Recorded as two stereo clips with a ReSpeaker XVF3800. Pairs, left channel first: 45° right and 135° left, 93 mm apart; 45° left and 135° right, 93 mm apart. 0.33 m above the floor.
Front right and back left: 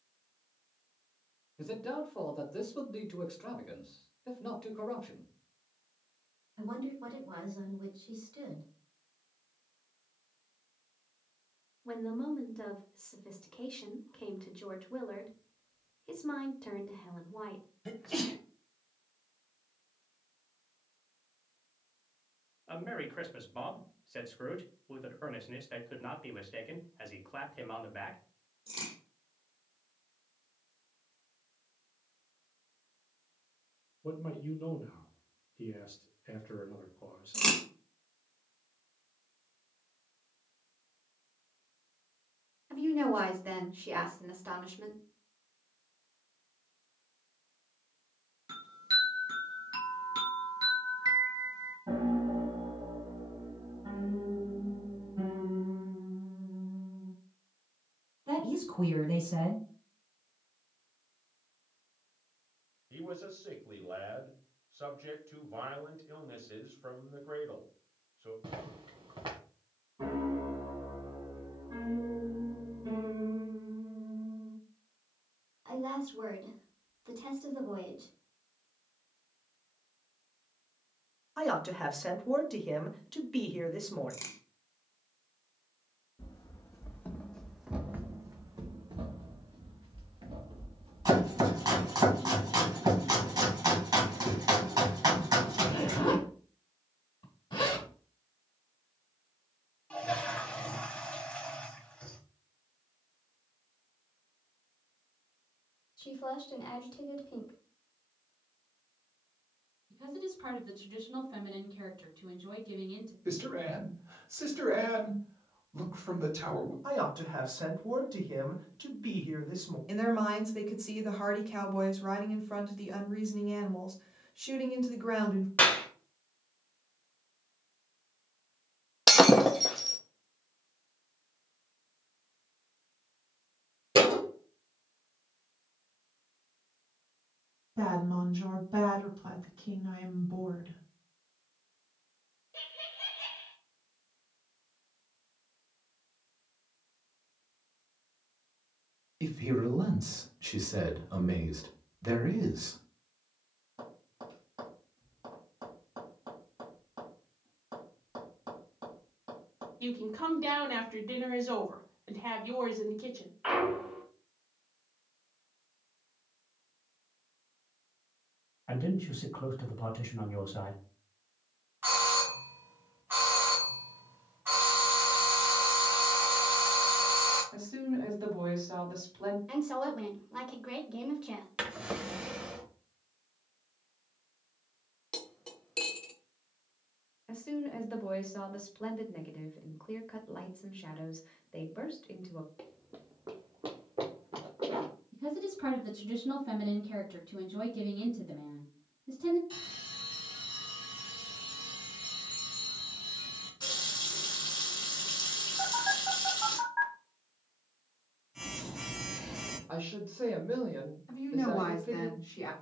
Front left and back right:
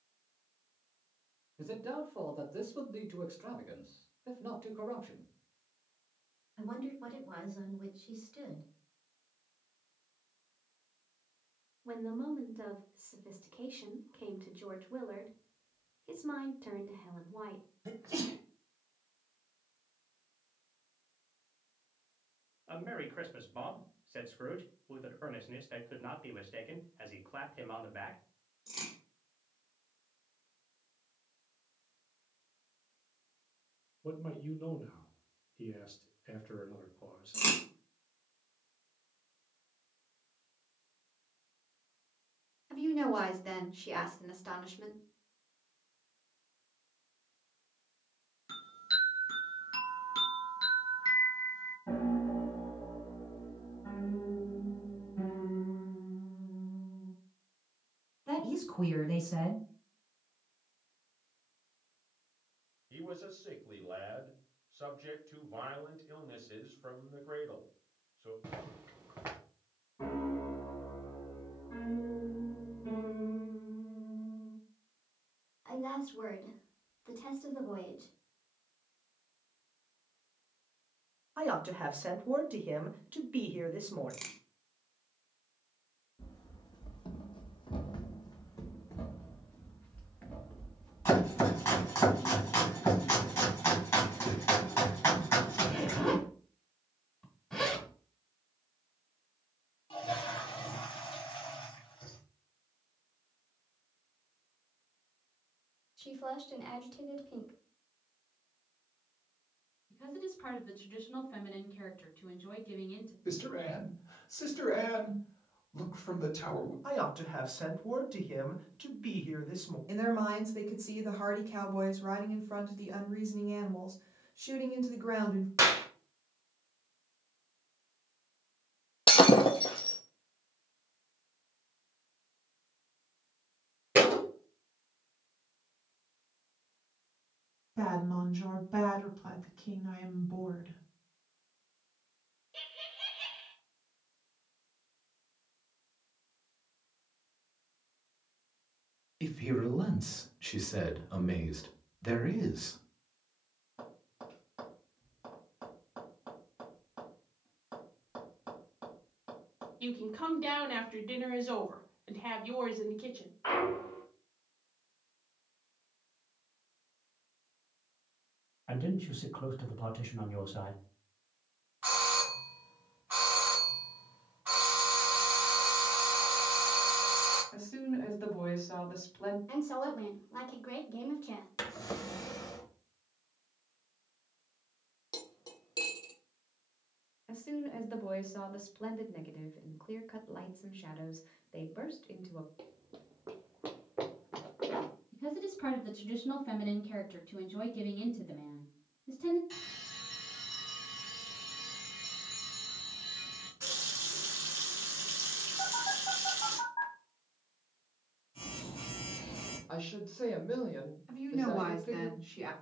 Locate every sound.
1.6 s a man speaking: 115° right, 1.0 m
6.6 s a woman speaking: 150° left, 1.8 m
11.8 s a woman speaking: 110° right, 1.0 m
17.9 s a sneeze: 130° right, 1.3 m
22.7 s a man speaking: 130° right, 0.9 m
28.7 s a crack: 140° left, 2.5 m
34.0 s a man speaking: 20° right, 1.0 m
37.3 s a crack: 25° left, 1.0 m
42.7 s a woman speaking: 140° left, 1.2 m
48.5 s a chime: 95° left, 1.8 m
51.9 s a piano: 105° left, 1.0 m
58.3 s a woman speaking: 135° left, 2.5 m
62.9 s a man speaking: straight behind, 1.4 m
68.4 s footsteps: 160° left, 1.8 m
70.0 s a piano: 100° left, 1.8 m
75.7 s a woman speaking: 115° left, 2.5 m
81.4 s a man speaking: 130° right, 0.8 m
84.1 s a crack: 35° right, 0.6 m
86.2 s running footsteps: 5° right, 1.0 m; by 91.9 s 125° left, 2.5 m
91.0 s chopping: 105° left, 2.5 m
95.5 s a zipper: 35° right, 1.5 m
99.9 s a toilet flushing: 30° left, 0.9 m
106.0 s a woman speaking: 45° right, 1.7 m
109.9 s a woman speaking: 110° left, 3 m
113.2 s a man speaking: 85° left, 1.5 m
116.8 s a man speaking: 145° left, 2 m
119.9 s a woman speaking: 145° right, 1.3 m
125.6 s a clap: 105° right, 1.1 m
129.1 s breaking glass: 45° left, 0.7 m
133.9 s a thud: 155° left, 1.7 m
137.8 s a woman speaking: 140° left, 2.5 m
142.5 s laughter: 45° right, 1.0 m
149.2 s a man speaking: 130° left, 1.0 m
153.8 s tapping: 150° left, 2.5 m
159.8 s a woman speaking: 160° left, 1.2 m
163.4 s a clunk: 60° left, 1.4 m
168.7 s a man speaking: 5° right, 2 m
171.8 s a doorbell: 170° left, 2 m
177.5 s a woman speaking: 110° left, 2.0 m
179.5 s a woman speaking: 65° left, 1.2 m
181.6 s a drawer: 65° left, 0.6 m
185.1 s cutlery clinking: 35° left, 0.6 m
187.3 s a woman speaking: straight ahead, 1.0 m
192.6 s running footsteps: 120° right, 0.7 m; by 194.9 s 140° left, 2.5 m
195.1 s a woman speaking: 105° left, 2.5 m
199.5 s a bell: 135° left, 2.0 m
203.6 s a running tap: 80° right, 1.6 m
205.6 s a phone buzzing: 50° left, 0.9 m
209.7 s a woman speaking: 110° left, 0.9 m
211.1 s a woman speaking: 55° right, 1.6 m